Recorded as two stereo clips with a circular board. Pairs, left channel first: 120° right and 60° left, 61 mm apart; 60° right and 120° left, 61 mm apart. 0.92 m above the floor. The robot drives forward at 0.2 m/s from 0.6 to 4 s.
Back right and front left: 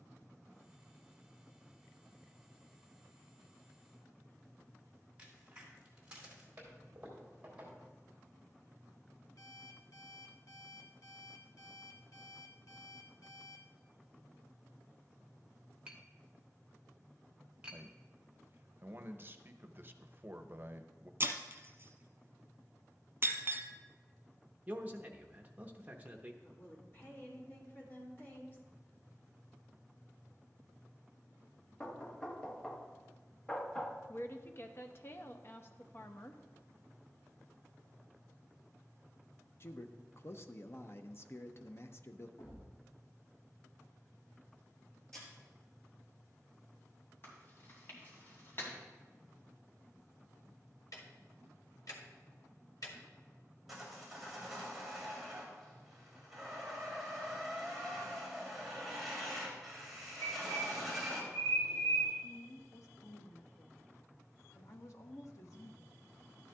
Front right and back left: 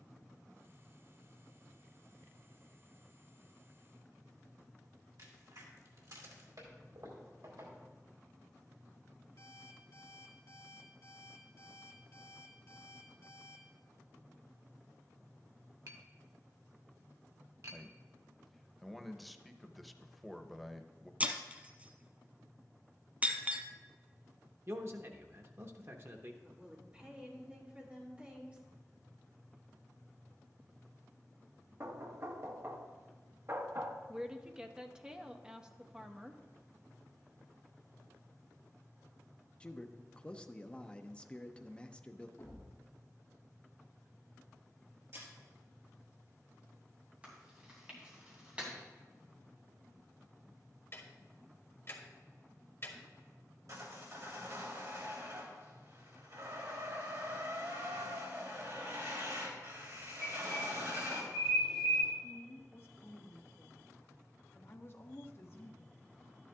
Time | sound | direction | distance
5.2 | a crack | 130° left | 2.5 m
6.6 | a toilet flushing | 125° left | 3.5 m
9.4 | an alarm clock | 95° right | 1.3 m
15.9 | tapping | 135° left | 1.3 m
17.7 | a man speaking | 30° left | 0.6 m
21.2 | breaking glass | 70° left | 1.2 m
24.7 | a man speaking | 110° left | 1.0 m
26.4 | a woman speaking | 170° right | 2.5 m
31.8 | knocking | 165° left | 0.7 m
34.1 | a woman speaking | 165° right | 0.8 m
39.6 | a man speaking | 125° right | 0.6 m
42.4 | a thud | 120° right | 3 m
45.1 | breaking glass | 165° left | 4.5 m
47.2 | chewing | 170° right | 3 m
50.9 | ticking | 110° right | 1.6 m
53.7 | sawing | 145° left | 3.5 m
60.2 | a bird | 155° right | 3.5 m
62.2 | a woman speaking | 100° right | 1.0 m